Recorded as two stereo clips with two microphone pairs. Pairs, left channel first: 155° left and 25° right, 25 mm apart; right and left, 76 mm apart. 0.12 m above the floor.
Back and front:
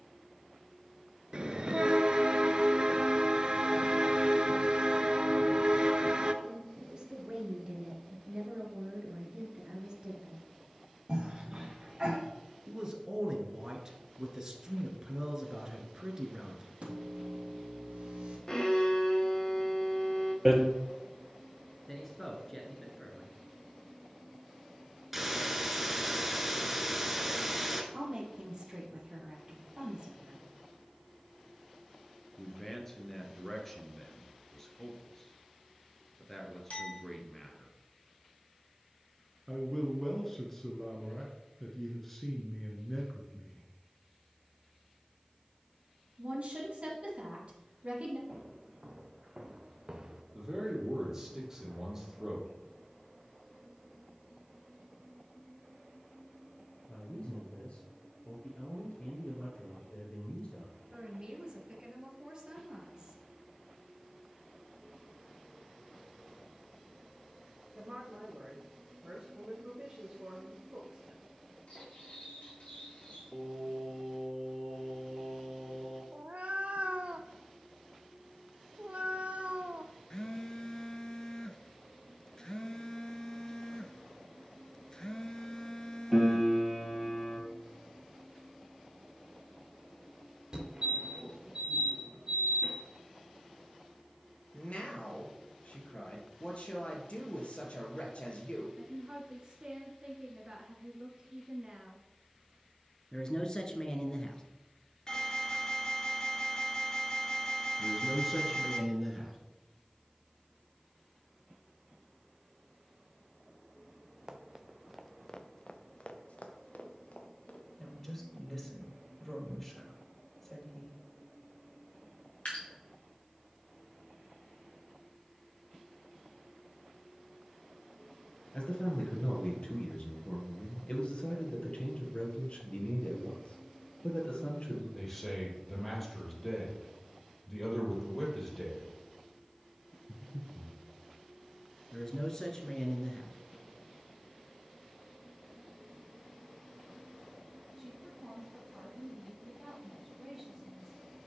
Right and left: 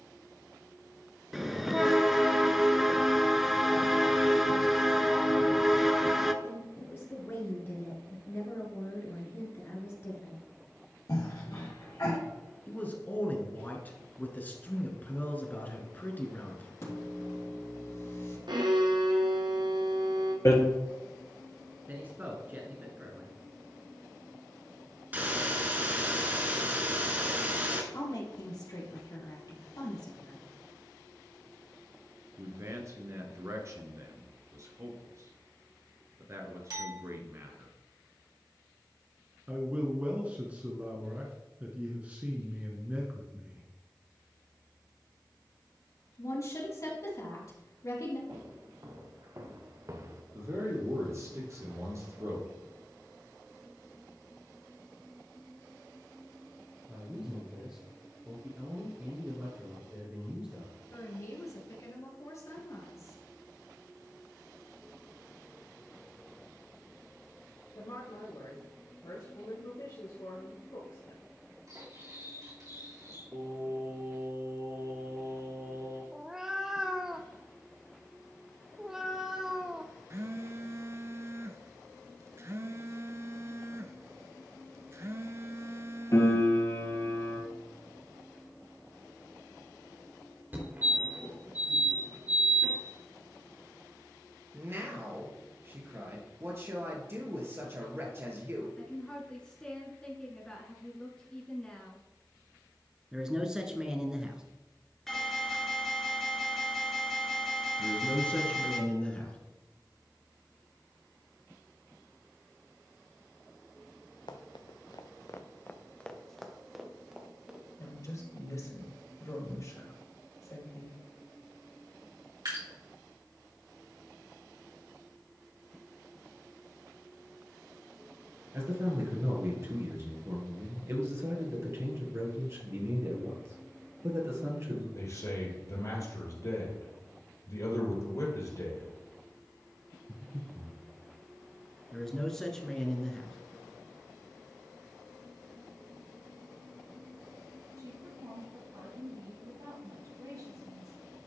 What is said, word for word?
It was the way you did it. Never a word or a hint that I was different. It was all in white, with a string of pearls about her pretty round. Then he spoke, gently but firmly. I'll make things straight with her after the fun's over. To advance in that direction, then, was hopeless. But that was no great matter. I will well, said Sir Lamorak, that ye have seen me and met with me. One should accept the fact, recognize... The very word sticks in one's throat. My reasoning is, both the Elm and the electrolyte that have been used on her and he was a picking him before sunrise. But mark my word, first political officials for him, books them. Now, she cried, what shall I do with such a wretch as you? I can hardly stand thinking about how he looked even now. There is no such man in the house. There is no such man in the house. Now just listen, Voronushka, said he. As the family could not wait two years in Fort William, it was decided that the change of residence should be made at once, but that the son should... They say the master is dead. The other with the whip is dead. There is no such man in the house. She performed her part in grief without much graciousness.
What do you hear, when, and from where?
1.3 s a bell: straight ahead, 0.5 m
6.4 s a woman speaking: 60° right, 1.8 m
11.1 s a cough: 80° right, 2.5 m
12.7 s a man speaking: 60° right, 1.4 m
16.8 s a microwave: 50° right, 4 m
18.5 s a violin: 95° left, 1.0 m
20.4 s hammering: 105° right, 2 m
21.9 s a man speaking: 100° left, 1.2 m
25.1 s a hiss: 50° left, 1.1 m
27.9 s a woman speaking: 75° right, 3 m
32.4 s a man speaking: 85° left, 1.5 m
36.7 s a clink: 125° left, 2.5 m
39.5 s a man speaking: 100° left, 1.2 m
46.2 s a woman speaking: 55° right, 4 m
48.3 s footsteps: 50° left, 3 m; by 50.2 s 35° left, 0.9 m
50.3 s a man speaking: 45° left, 3 m
56.9 s a man speaking: 150° left, 1.7 m
60.9 s a woman speaking: 70° right, 2 m
67.8 s a woman speaking: 60° right, 3 m
71.7 s cutlery clinking: 125° left, 3.5 m
73.3 s singing: 75° left, 1.2 m
76.1 s a cat meowing: 5° left, 0.6 m
80.1 s a phone buzzing: 115° left, 0.6 m
86.1 s a piano: 115° right, 2.5 m
90.5 s a fire alarm: 30° left, 3.5 m
94.5 s a man speaking: 140° left, 2.5 m
98.8 s a woman speaking: 35° right, 1.3 m
103.1 s a man speaking: 165° left, 1.2 m
105.1 s an alarm: 170° right, 2.5 m
107.8 s a man speaking: 105° right, 1.7 m
114.3 s running footsteps: 90° right, 1.0 m; by 117.6 s 165° left, 2.0 m
117.8 s a woman speaking: 125° right, 3.5 m
122.5 s dripping: 115° left, 3.5 m
128.5 s a man speaking: 130° left, 2.5 m
134.9 s a man speaking: 125° right, 3.5 m
140.1 s breathing: 145° left, 1.5 m
141.9 s a man speaking: 165° right, 1.4 m
147.8 s a woman speaking: 55° left, 3 m